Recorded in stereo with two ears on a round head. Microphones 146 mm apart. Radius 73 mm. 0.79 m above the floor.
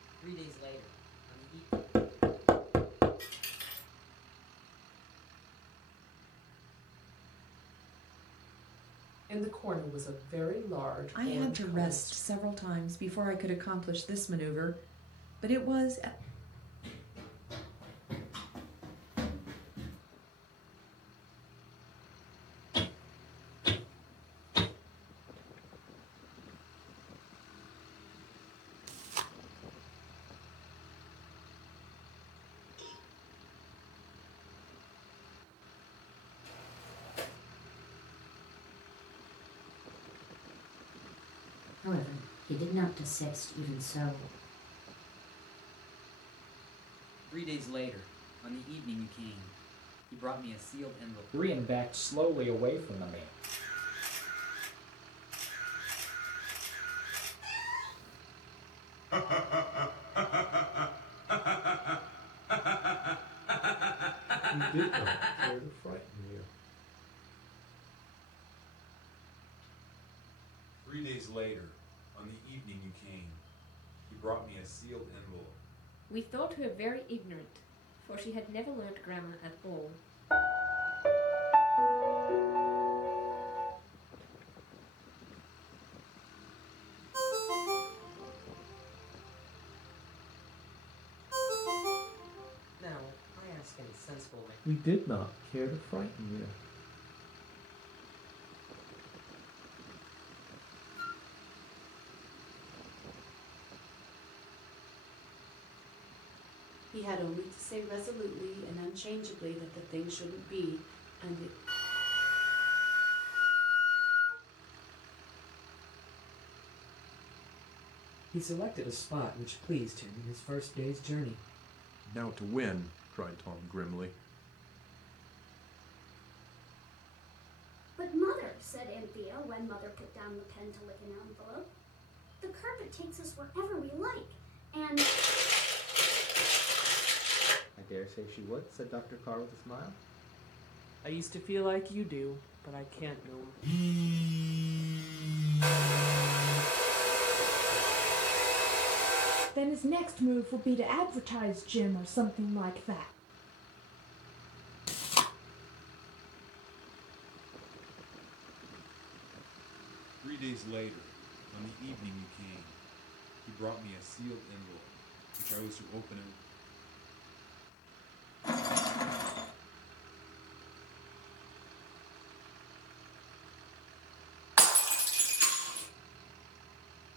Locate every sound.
0.2 s a man speaking: 55° left (ahead or behind), 2.0 m
1.7 s hammering: 15° right (ahead or behind), 1.2 m
3.2 s a dropped coin: 20° left (ahead or behind), 3.5 m
9.3 s a woman speaking: 15° right (ahead or behind), 3.5 m
11.2 s a woman speaking: 60° right (ahead or behind), 1.3 m
16.2 s running footsteps: 35° left (ahead or behind), 3 m; by 20.0 s 25° right (ahead or behind), 2.5 m
22.7 s a whoosh: 25° left (ahead or behind), 1.2 m
28.9 s chewing: 45° right (ahead or behind), 0.6 m
32.8 s a cowbell: 45° left (ahead or behind), 4 m
36.5 s a sliding door: 40° left (ahead or behind), 1.3 m
41.8 s a woman speaking: 70° left (ahead or behind), 1.7 m
47.3 s a man speaking: 5° left (ahead or behind), 1.2 m
51.3 s a man speaking: 35° right (ahead or behind), 1.0 m
53.4 s a camera shutter: 40° right (ahead or behind), 4 m
57.4 s a cat meowing: 45° left (ahead or behind), 4 m
59.1 s laughter: 70° left (ahead or behind), 2.5 m
64.5 s a man speaking: 45° left (ahead or behind), 2.5 m
70.9 s a man speaking: 20° left (ahead or behind), 3.5 m
76.1 s a woman speaking: 45° left (ahead or behind), 1.3 m
80.3 s a piano: centre (ahead or behind), 1.8 m
87.1 s a ringtone: 15° right (ahead or behind), 1.3 m
92.8 s a man speaking: 20° left (ahead or behind), 3.5 m
94.7 s a man speaking: 15° left (ahead or behind), 0.8 m
101.0 s a flute: 45° right (ahead or behind), 1.8 m
106.9 s a woman speaking: 5° right (ahead or behind), 2.0 m
111.7 s a flute: 5° left (ahead or behind), 3.5 m
118.3 s a man speaking: 20° left (ahead or behind), 4 m
122.1 s a man speaking: centre (ahead or behind), 0.7 m
128.0 s a woman speaking: 15° right (ahead or behind), 3.5 m
135.0 s chewing: 40° left (ahead or behind), 5 m
137.8 s a man speaking: 20° left (ahead or behind), 0.8 m
141.0 s a woman speaking: 15° left (ahead or behind), 0.8 m
143.6 s a phone buzzing: 65° left (ahead or behind), 1.8 m
145.6 s a hair dryer: 10° left (ahead or behind), 4.5 m
149.6 s a woman speaking: 35° right (ahead or behind), 0.8 m
154.9 s chewing: 35° left (ahead or behind), 0.8 m
160.2 s a man speaking: 50° right (ahead or behind), 1.1 m
165.3 s a dropped coin: 60° left (ahead or behind), 1.7 m
168.4 s a rattle: 25° left (ahead or behind), 0.6 m
174.6 s breaking glass: 15° right (ahead or behind), 3.5 m